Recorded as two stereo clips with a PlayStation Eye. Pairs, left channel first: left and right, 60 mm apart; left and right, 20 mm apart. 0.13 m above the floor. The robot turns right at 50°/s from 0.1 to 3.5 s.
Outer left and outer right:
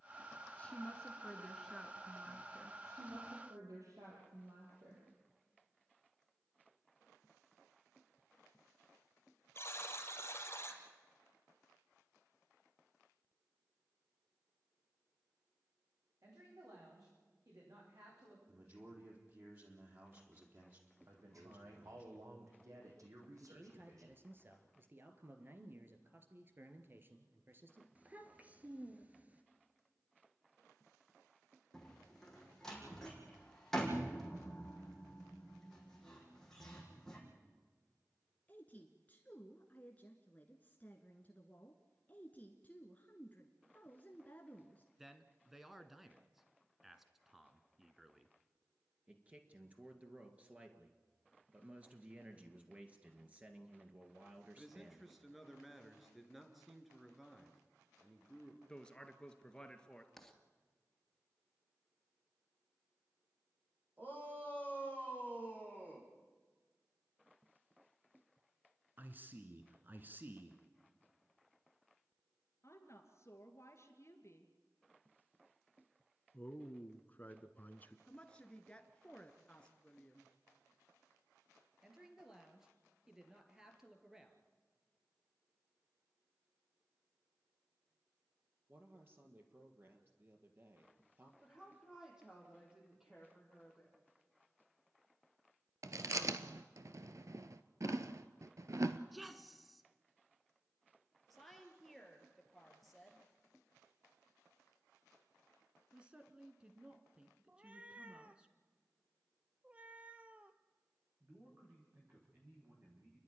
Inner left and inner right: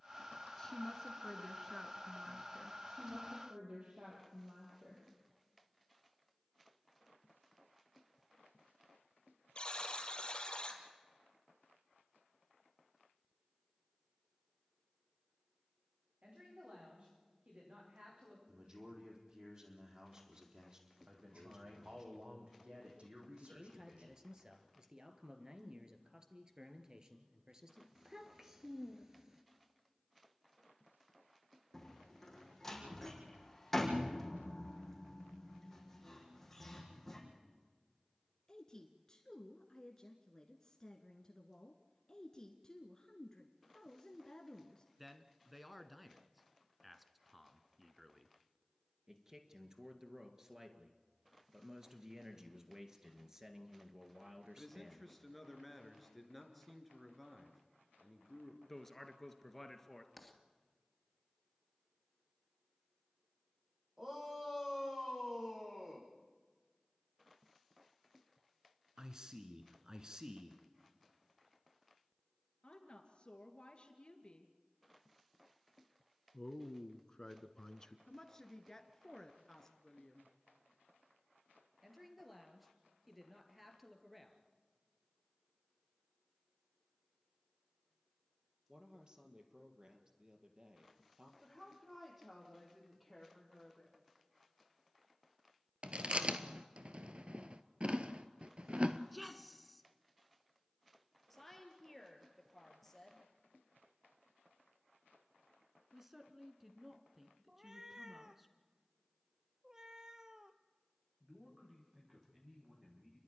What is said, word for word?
She must have heard their shout and laughter. She must have heard their shout and laughter. Entering the lounge, he did not have to look. The majority of peers in the House was against. I've been trying all along to get it to your research division. Nucleotide Edison cell is the outcome of nine years of costly experimentation and persistent. Vaccine. Eighty-two, I ejaculated, staggering to the wall. Eighty-two hundred thousand baboons. Then they are diamonds? Asked Tom eagerly. It kicked him toward the rope slightly, but most of the energy was wasted in sending him into a wilder spin. His interest in other matters did not seem to revive, and he grew. Those articles provided for it. Oh! I see, I see. I'm not sore. Why should you be? Oh, cried the pine tree. How much did he get for it? Asked William. Entering the lounge, he did not have to look around. One of our Sunday programs the other day talked. But how could I tell that I didn't care for her a bit? Yes! Sign here, the card said. I certainly did not think that you would come out. Nor could he think of anyone immediately.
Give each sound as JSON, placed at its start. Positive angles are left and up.
{"t": 0.6, "sound": "a woman speaking", "azimuth_deg": 125, "distance_m": 1.5}
{"t": 2.8, "sound": "a woman speaking", "azimuth_deg": -105, "distance_m": 4.5}
{"t": 9.6, "sound": "a buzzer", "side_deg": 45, "distance_m": 2.5}
{"t": 16.2, "sound": "a woman speaking", "side_deg": -85, "distance_m": 10.0}
{"t": 18.5, "sound": "a man speaking", "side_deg": -40, "distance_m": 4.0}
{"t": 21.1, "sound": "a man speaking", "side_deg": -70, "distance_m": 5.0}
{"t": 23.4, "sound": "a man speaking", "side_deg": -40, "distance_m": 2.5}
{"t": 27.9, "sound": "a child speaking", "side_deg": -25, "distance_m": 2.0}
{"t": 31.7, "sound": "a door slam", "side_deg": 5, "distance_m": 5.0}
{"t": 38.5, "sound": "a woman speaking", "side_deg": 30, "distance_m": 1.4}
{"t": 45.0, "sound": "a man speaking", "side_deg": -5, "distance_m": 1.2}
{"t": 49.1, "sound": "a man speaking", "side_deg": -25, "distance_m": 2.5}
{"t": 54.6, "sound": "a man speaking", "side_deg": 0, "distance_m": 2.5}
{"t": 58.7, "sound": "a man speaking", "side_deg": 15, "distance_m": 1.6}
{"t": 60.2, "sound": "writing", "side_deg": 5, "distance_m": 1.8}
{"t": 64.0, "sound": "a shout", "side_deg": -30, "distance_m": 7.0}
{"t": 69.0, "sound": "a man speaking", "side_deg": -35, "distance_m": 1.5}
{"t": 72.6, "sound": "a woman speaking", "side_deg": 50, "distance_m": 2.5}
{"t": 76.3, "sound": "a man speaking", "side_deg": 30, "distance_m": 1.1}
{"t": 78.1, "sound": "a woman speaking", "side_deg": 20, "distance_m": 1.7}
{"t": 81.8, "sound": "a woman speaking", "side_deg": -10, "distance_m": 2.5}
{"t": 88.7, "sound": "a woman speaking", "side_deg": -40, "distance_m": 3.0}
{"t": 91.4, "sound": "a woman speaking", "side_deg": -10, "distance_m": 5.5}
{"t": 95.8, "sound": "chewing", "side_deg": -65, "distance_m": 0.9}
{"t": 99.1, "sound": "a woman speaking", "side_deg": 0, "distance_m": 1.2}
{"t": 101.3, "sound": "a woman speaking", "side_deg": 0, "distance_m": 3.5}
{"t": 105.9, "sound": "a woman speaking", "side_deg": -15, "distance_m": 1.6}
{"t": 107.5, "sound": "a cat meowing", "side_deg": -25, "distance_m": 0.6}
{"t": 111.2, "sound": "a man speaking", "side_deg": -35, "distance_m": 8.5}